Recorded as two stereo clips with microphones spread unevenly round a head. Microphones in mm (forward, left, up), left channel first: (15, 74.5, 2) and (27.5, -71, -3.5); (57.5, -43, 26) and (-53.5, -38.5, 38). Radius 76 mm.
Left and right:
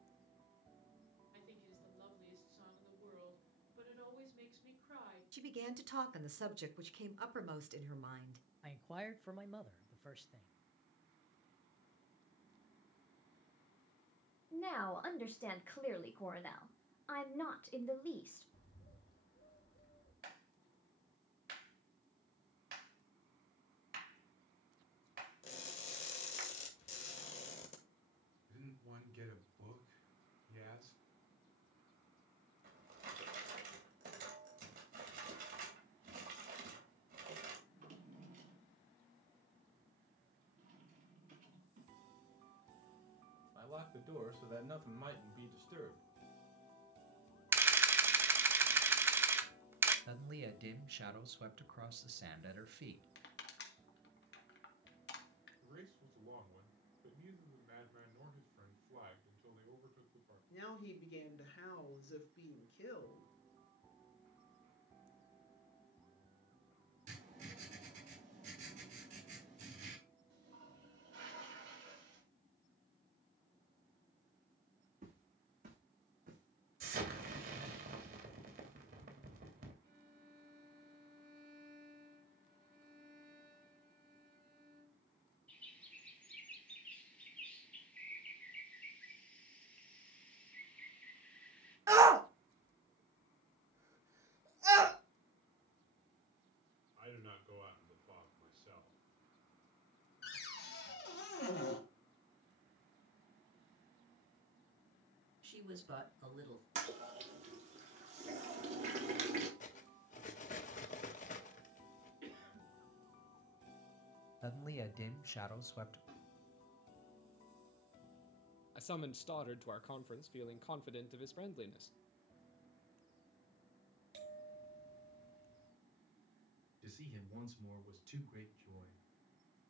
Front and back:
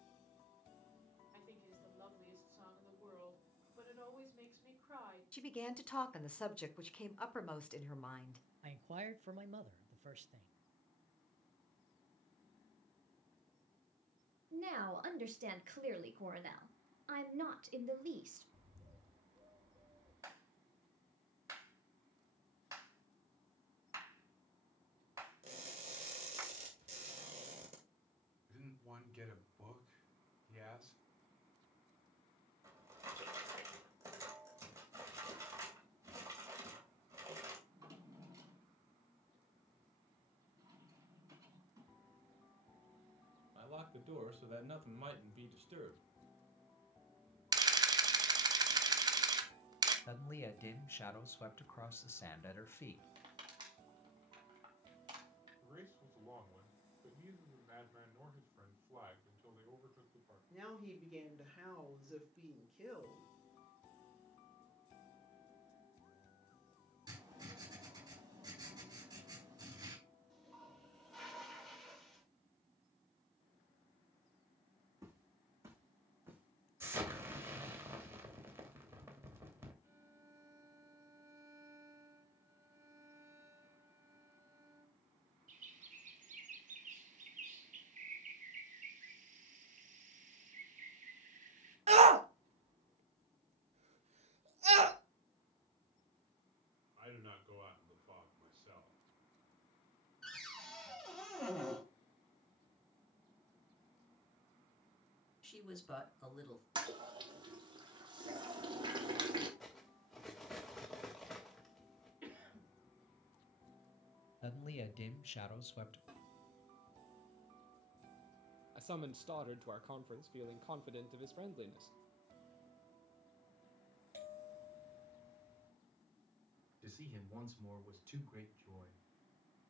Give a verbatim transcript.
I think it is the loveliest song in the world, but it always makes me cry. She began to talk on the subject which came uppermost in her mind. I inquired for my mother, the first thing. Now, understand clearly, Coronel. I'm not in the least. Didn't one get a book? He asked. I locked the door so that nothing mightn't be disturbed. Suddenly a dim shadow swept across the sand at her feet. The race was a long one, but neither the madman nor his friend flagged until they overtook the park. Now he began to howl as if being killed. I do not go out in the fog myself. She was but a little. Suddenly a dim shadow swept. I summoned Stoddard to our conference, feeling confident of his friendliness. To see him once more was too great joy.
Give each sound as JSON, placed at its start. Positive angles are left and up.
{"t": 1.3, "sound": "a woman speaking", "azimuth_deg": -115, "distance_m": 7.5}
{"t": 5.3, "sound": "a woman speaking", "azimuth_deg": -80, "distance_m": 1.3}
{"t": 8.6, "sound": "a man speaking", "azimuth_deg": -175, "distance_m": 0.5}
{"t": 14.5, "sound": "a woman speaking", "azimuth_deg": 175, "distance_m": 1.4}
{"t": 18.5, "sound": "a bird", "azimuth_deg": 125, "distance_m": 2.5}
{"t": 20.2, "sound": "a clap", "azimuth_deg": -120, "distance_m": 4.5}
{"t": 25.4, "sound": "crushing", "azimuth_deg": 135, "distance_m": 2.0}
{"t": 28.5, "sound": "a man speaking", "azimuth_deg": -100, "distance_m": 4.0}
{"t": 32.6, "sound": "a drawer", "azimuth_deg": -125, "distance_m": 4.0}
{"t": 37.7, "sound": "a drawer", "azimuth_deg": -125, "distance_m": 4.5}
{"t": 43.5, "sound": "a man speaking", "azimuth_deg": -155, "distance_m": 2.0}
{"t": 47.5, "sound": "a camera shutter", "azimuth_deg": -155, "distance_m": 0.9}
{"t": 50.1, "sound": "a man speaking", "azimuth_deg": -70, "distance_m": 1.4}
{"t": 53.1, "sound": "crushing", "azimuth_deg": 115, "distance_m": 1.7}
{"t": 55.6, "sound": "a man speaking", "azimuth_deg": -115, "distance_m": 6.0}
{"t": 60.5, "sound": "a woman speaking", "azimuth_deg": 90, "distance_m": 2.5}
{"t": 67.1, "sound": "writing", "azimuth_deg": -130, "distance_m": 4.5}
{"t": 70.3, "sound": "a toilet flushing", "azimuth_deg": -90, "distance_m": 5.0}
{"t": 75.0, "sound": "footsteps", "azimuth_deg": -125, "distance_m": 4.0}
{"t": 76.8, "sound": "an explosion", "azimuth_deg": -120, "distance_m": 3.0}
{"t": 79.8, "sound": "a violin", "azimuth_deg": -120, "distance_m": 6.0}
{"t": 85.5, "sound": "a bird", "azimuth_deg": 180, "distance_m": 1.6}
{"t": 91.9, "sound": "a shout", "azimuth_deg": -160, "distance_m": 1.3}
{"t": 97.0, "sound": "a man speaking", "azimuth_deg": -145, "distance_m": 3.5}
{"t": 100.2, "sound": "a cupboard door", "azimuth_deg": 80, "distance_m": 2.0}
{"t": 105.4, "sound": "a man speaking", "azimuth_deg": -90, "distance_m": 5.0}
{"t": 106.8, "sound": "a toilet flushing", "azimuth_deg": -135, "distance_m": 2.0}
{"t": 109.6, "sound": "cutlery clinking", "azimuth_deg": 90, "distance_m": 1.0}
{"t": 112.2, "sound": "a cough", "azimuth_deg": -105, "distance_m": 4.5}
{"t": 114.4, "sound": "a man speaking", "azimuth_deg": 25, "distance_m": 0.8}
{"t": 116.1, "sound": "a snare drum", "azimuth_deg": -100, "distance_m": 5.0}
{"t": 118.8, "sound": "a man speaking", "azimuth_deg": 135, "distance_m": 0.5}
{"t": 124.1, "sound": "a bell", "azimuth_deg": -115, "distance_m": 7.5}
{"t": 126.8, "sound": "a man speaking", "azimuth_deg": -110, "distance_m": 6.0}